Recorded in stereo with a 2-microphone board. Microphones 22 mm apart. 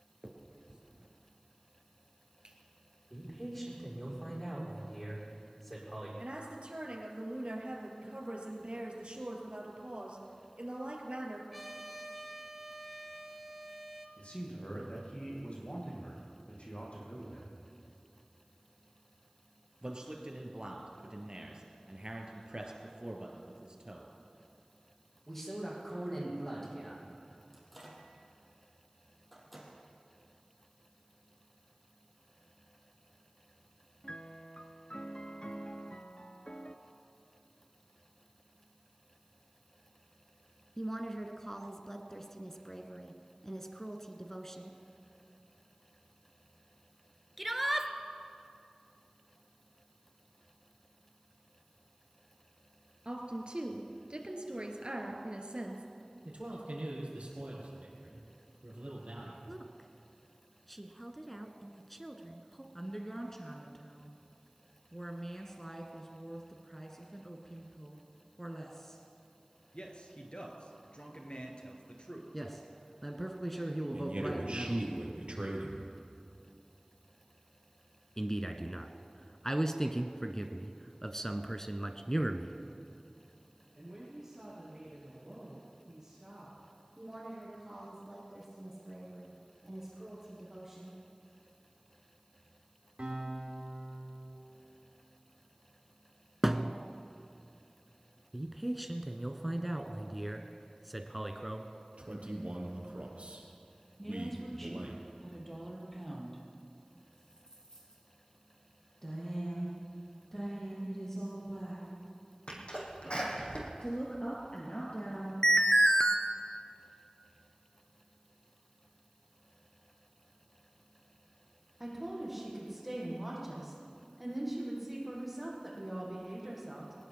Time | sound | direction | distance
0.2 | a finger snap | 40° right (ahead or behind) | 2 m
3.1 | a man speaking | 5° left (ahead or behind) | 7 m
6.2 | a woman speaking | 55° right (ahead or behind) | 3 m
11.5 | a trumpet | 5° right (ahead or behind) | 1.5 m
14.2 | a man speaking | 65° left (ahead or behind) | 5.5 m
19.8 | a man speaking | 40° right (ahead or behind) | 2.5 m
25.3 | a man speaking | 15° left (ahead or behind) | 6 m
27.5 | a microwave | centre (ahead or behind) | 3.5 m
34.0 | a piano | 45° left (ahead or behind) | 0.8 m
40.8 | a woman speaking | 15° left (ahead or behind) | 1.1 m
47.4 | a shout | 5° right (ahead or behind) | 1.5 m
53.0 | a woman speaking | 50° right (ahead or behind) | 2.5 m
56.2 | a man speaking | 70° right (ahead or behind) | 4.5 m
59.5 | a woman speaking | centre (ahead or behind) | 1.1 m
62.8 | a woman speaking | 20° left (ahead or behind) | 1.3 m
69.7 | a man speaking | 50° left (ahead or behind) | 2.5 m
72.3 | a man speaking | 5° left (ahead or behind) | 1.3 m
73.9 | a man speaking | 50° right (ahead or behind) | 3 m
78.2 | a man speaking | 20° left (ahead or behind) | 1.0 m
83.7 | a woman speaking | 10° right (ahead or behind) | 6.5 m
87.0 | a woman speaking | 15° right (ahead or behind) | 4.5 m
93.0 | a guitar | 75° right (ahead or behind) | 5 m
96.4 | a thud | 5° right (ahead or behind) | 0.8 m
98.3 | a man speaking | 5° right (ahead or behind) | 1.2 m
102.0 | a man speaking | 65° right (ahead or behind) | 3.5 m
104.0 | a woman speaking | 15° left (ahead or behind) | 4.5 m
107.1 | a dropped coin | 40° left (ahead or behind) | 5.5 m
109.0 | a woman speaking | 20° left (ahead or behind) | 5.5 m
112.5 | a sneeze | 50° left (ahead or behind) | 5 m
113.8 | a woman speaking | 50° left (ahead or behind) | 2.5 m
115.4 | an alarm | 35° left (ahead or behind) | 1.3 m
121.8 | a woman speaking | 5° right (ahead or behind) | 5 m